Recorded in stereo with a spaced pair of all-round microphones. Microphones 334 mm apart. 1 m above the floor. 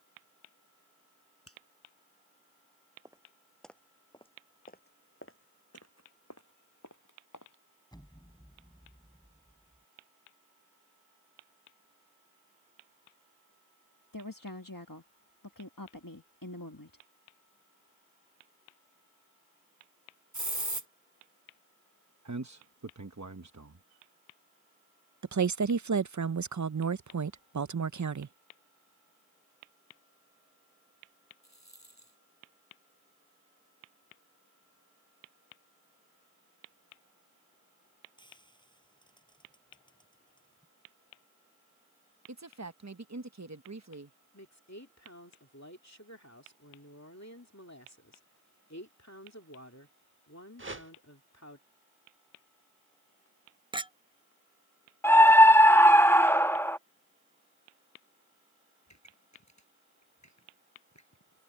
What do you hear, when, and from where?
1.5 s a finger snap: 45° left (ahead or behind)
3.0 s footsteps: 10° right (ahead or behind); by 7.6 s 65° left (ahead or behind)
7.9 s an explosion: 10° left (ahead or behind)
14.1 s a woman speaking: 75° left (ahead or behind)
20.3 s a hiss: 60° right (ahead or behind)
22.2 s a man speaking: 55° right (ahead or behind)
25.2 s a woman speaking: 60° right (ahead or behind)
31.4 s a rattle: 50° left (ahead or behind)
38.2 s frying: 15° left (ahead or behind)
42.3 s a woman speaking: 55° right (ahead or behind)
44.3 s a woman speaking: 55° left (ahead or behind)
50.6 s a whoosh: 35° right (ahead or behind)
53.7 s a clink: 15° right (ahead or behind)
55.0 s a scream: 5° left (ahead or behind)
58.9 s a pop: 55° left (ahead or behind)